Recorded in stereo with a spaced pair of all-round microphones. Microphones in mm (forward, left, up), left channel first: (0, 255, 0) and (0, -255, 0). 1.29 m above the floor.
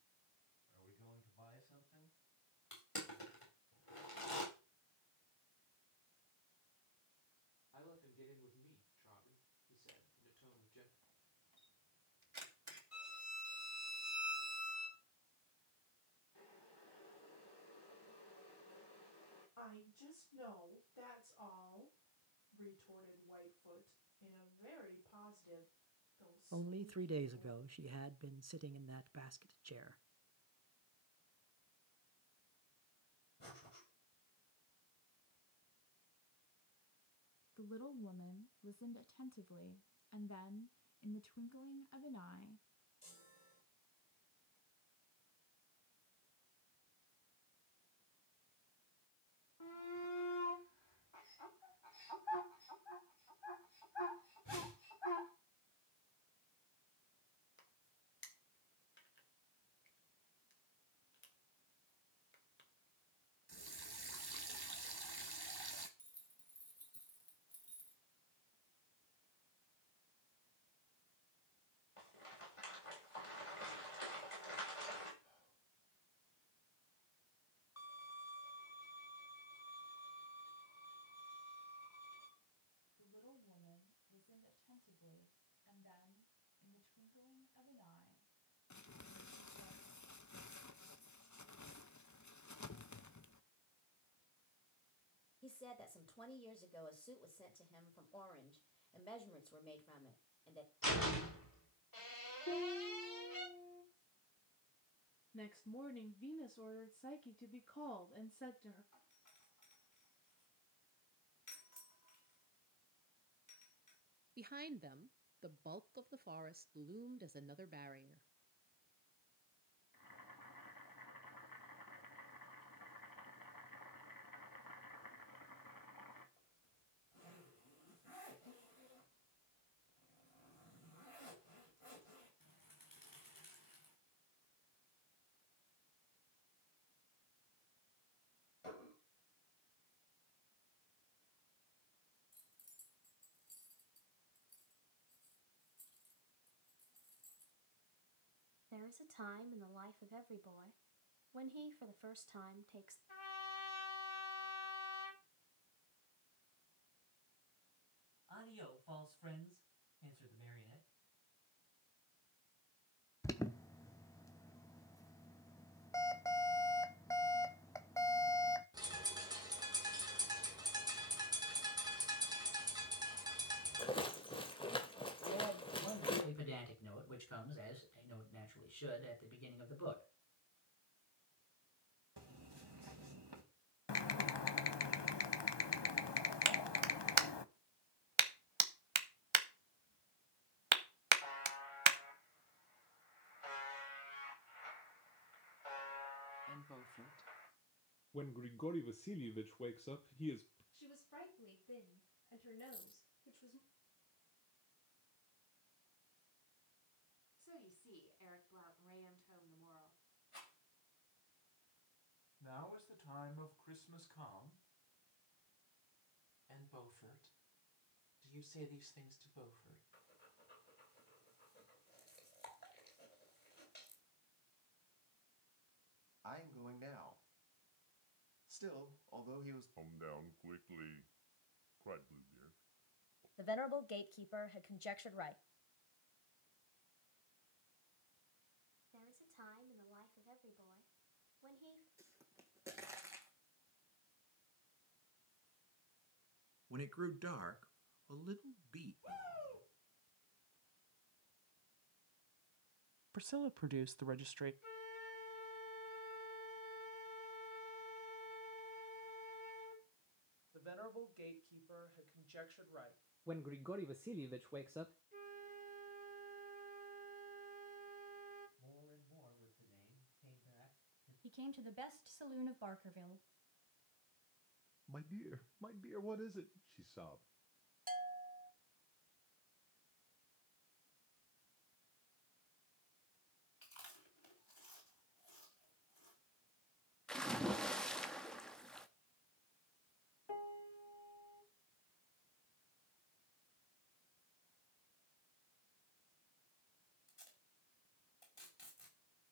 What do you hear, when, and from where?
0.7 s a man speaking: 80° left, 8.5 m
2.7 s crushing: 80° left, 4 m
7.7 s a woman speaking: 45° left (ahead or behind), 5 m
9.9 s a camera shutter: 70° right (ahead or behind), 3 m
12.9 s a violin: 80° left, 5 m
16.4 s boiling: 50° left (ahead or behind), 3.5 m
19.6 s a woman speaking: 80° left, 4 m
26.5 s a man speaking: 30° right (ahead or behind), 0.7 m
33.4 s breathing: 80° left, 6 m
37.6 s a woman speaking: 30° left (ahead or behind), 1.1 m
43.0 s a chime: 80° left, 4 m
49.6 s a shout: 55° left (ahead or behind), 2 m
54.5 s a whoosh: 35° left (ahead or behind), 4 m
57.6 s a crack: 20° left (ahead or behind), 2.5 m
63.5 s a running tap: 45° right (ahead or behind), 1.4 m
66.0 s keys jangling: 40° left (ahead or behind), 2.5 m
72.0 s a rattle: 85° left, 6 m
75.2 s whispering: 65° left (ahead or behind), 4 m
77.8 s a violin: 30° left (ahead or behind), 2.5 m
83.0 s a woman speaking: 45° left (ahead or behind), 7.5 m
88.7 s crumpling: 35° left (ahead or behind), 0.7 m
95.4 s a woman speaking: 10° left (ahead or behind), 2.5 m
100.8 s a door slam: 40° left (ahead or behind), 5 m
102.5 s a piano: 35° left (ahead or behind), 4 m
105.3 s a woman speaking: 20° left (ahead or behind), 2.5 m
108.9 s a doorbell: 35° left (ahead or behind), 4 m
114.4 s a woman speaking: 20° right (ahead or behind), 0.6 m
119.9 s boiling: 40° left (ahead or behind), 1.6 m
126.4 s a zipper: 75° left (ahead or behind), 6.5 m
132.4 s a bird: 40° left (ahead or behind), 6.5 m
138.6 s dishes clattering: 80° left, 5.5 m
142.3 s keys jangling: 25° left (ahead or behind), 3 m
148.7 s a woman speaking: 70° right (ahead or behind), 1.7 m
153.1 s a trumpet: 65° left (ahead or behind), 2.5 m
158.3 s a man speaking: 50° left (ahead or behind), 7.5 m
163.2 s an alarm: 5° left (ahead or behind), 0.7 m
168.7 s a bird: 10° right (ahead or behind), 1.8 m
173.8 s a rattle: 10° left (ahead or behind), 1.2 m
175.2 s a man speaking: 35° left (ahead or behind), 5.5 m
182.2 s a bird: 50° right (ahead or behind), 2.5 m
183.9 s typing on a keyboard: 55° left (ahead or behind), 0.7 m
186.4 s a clap: 65° right (ahead or behind), 1.0 m
191.2 s a buzzer: 75° left (ahead or behind), 5.5 m
196.5 s a woman speaking: centre (ahead or behind), 2 m
198.1 s a man speaking: 10° left (ahead or behind), 1.1 m
200.7 s a woman speaking: 50° left (ahead or behind), 4.5 m
202.6 s a dropped coin: 10° left (ahead or behind), 1.1 m
207.4 s a woman speaking: 35° left (ahead or behind), 4.5 m
210.3 s a rattle: 75° left (ahead or behind), 7.5 m
212.4 s a man speaking: 55° left (ahead or behind), 3.5 m
216.5 s a woman speaking: 55° left (ahead or behind), 4 m
219.9 s breathing: 20° left (ahead or behind), 3 m
226.2 s a man speaking: 65° right (ahead or behind), 2 m
229.8 s a man speaking: 85° right, 1.0 m
233.4 s a woman speaking: 80° left, 1.0 m
238.9 s a woman speaking: 70° right (ahead or behind), 2.5 m
242.0 s a pop: 5° right (ahead or behind), 1.7 m
246.7 s a man speaking: 30° right (ahead or behind), 1.2 m
249.0 s a shout: 60° left (ahead or behind), 6 m
253.1 s a woman speaking: 55° right (ahead or behind), 0.6 m
254.6 s a flute: 70° left (ahead or behind), 2.5 m
260.5 s a woman speaking: 80° right, 2.5 m
263.3 s a man speaking: 5° right (ahead or behind), 1.0 m
265.1 s a flute: 15° right (ahead or behind), 0.8 m
268.6 s a man speaking: 70° left (ahead or behind), 7 m
271.2 s a woman speaking: 60° right (ahead or behind), 1.7 m
274.9 s a man speaking: centre (ahead or behind), 0.7 m
277.9 s a bell: 15° right (ahead or behind), 0.8 m
283.6 s chewing: 60° left (ahead or behind), 3.5 m
287.1 s a splash: centre (ahead or behind), 0.9 m
290.3 s a piano: 60° left (ahead or behind), 1.1 m
297.1 s tape being pulled: 85° left, 5 m